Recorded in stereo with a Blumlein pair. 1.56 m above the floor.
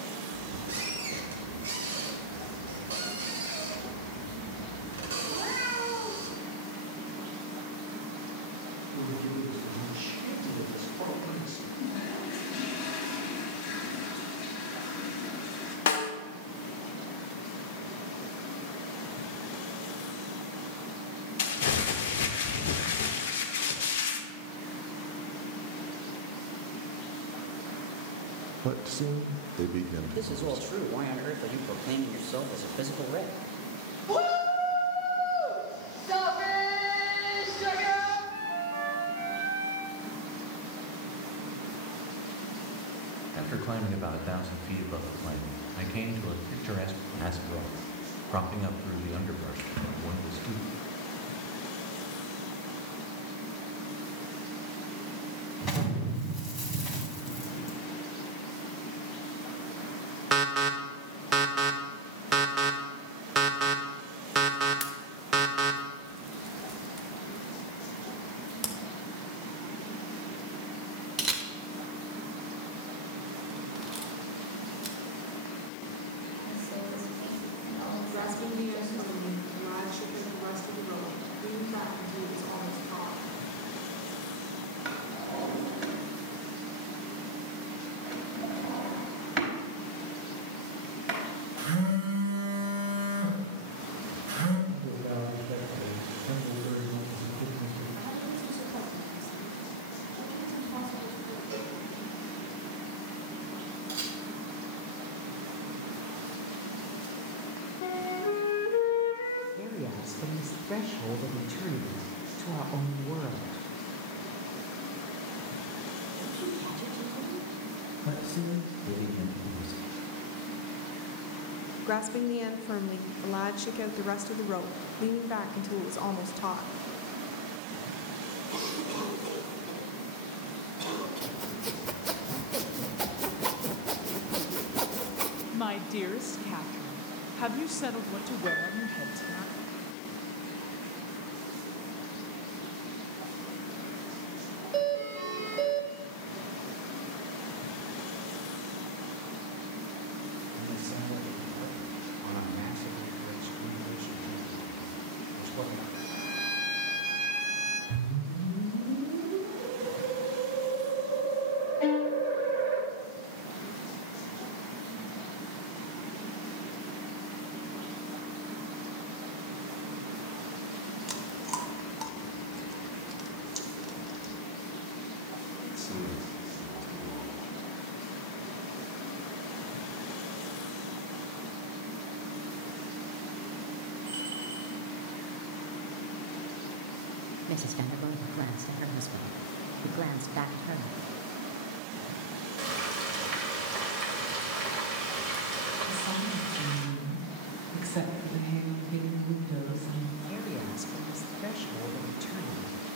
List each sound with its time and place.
0.3 s a squeak: 70° right, 1.8 m
5.3 s a cat meowing: 55° right, 4.5 m
8.9 s a man speaking: 60° right, 3 m
11.8 s a toilet flushing: 40° left, 2.5 m
15.9 s a snare drum: 55° left, 0.9 m
21.4 s crumpling: 55° left, 0.8 m
28.6 s a man speaking: 40° right, 0.7 m
30.0 s a man speaking: 45° right, 1.0 m
34.1 s a shout: 5° left, 2 m
38.3 s a flute: 60° right, 1.1 m
43.4 s a man speaking: 10° right, 1.6 m
49.6 s a splash: 45° right, 1.6 m
55.6 s an explosion: 5° right, 2 m
60.3 s an alarm: 15° right, 1.1 m
64.8 s a pop: 5° right, 0.9 m
71.2 s a camera shutter: 10° right, 1.2 m
76.5 s a woman speaking: 60° right, 4 m
78.1 s a woman speaking: 30° right, 4 m
84.8 s a drawer: 20° right, 4 m
91.6 s a phone buzzing: 50° right, 4 m
94.7 s a man speaking: 65° right, 2.5 m
98.0 s a woman speaking: 45° right, 2.5 m
101.5 s a cowbell: 70° right, 3.5 m
103.9 s a camera shutter: 55° right, 2.5 m
107.8 s a flute: 55° left, 0.9 m
109.5 s a woman speaking: 10° right, 0.8 m
116.2 s a woman speaking: 45° right, 1.8 m
118.0 s a man speaking: 45° left, 1.9 m
121.9 s a woman speaking: 40° left, 0.5 m
128.5 s a cough: 15° right, 3.5 m
131.2 s sawing: 10° right, 0.7 m
135.5 s a woman speaking: 20° left, 0.6 m
138.4 s a piano: 60° right, 4.5 m
144.7 s a doorbell: 25° right, 4 m
150.6 s a man speaking: 55° right, 1.2 m
155.9 s a violin: 40° right, 2.5 m
157.9 s a whoosh: 50° right, 4 m
161.8 s a violin: 35° left, 2.5 m
171.1 s chewing: 5° right, 1.0 m
175.6 s a man speaking: 25° left, 2 m
184.1 s a bell: 65° right, 1.7 m
187.5 s a woman speaking: 60° right, 0.6 m
192.6 s frying: 35° right, 1.7 m
195.9 s a woman speaking: 35° right, 2.5 m
200.2 s a woman speaking: 15° left, 1.2 m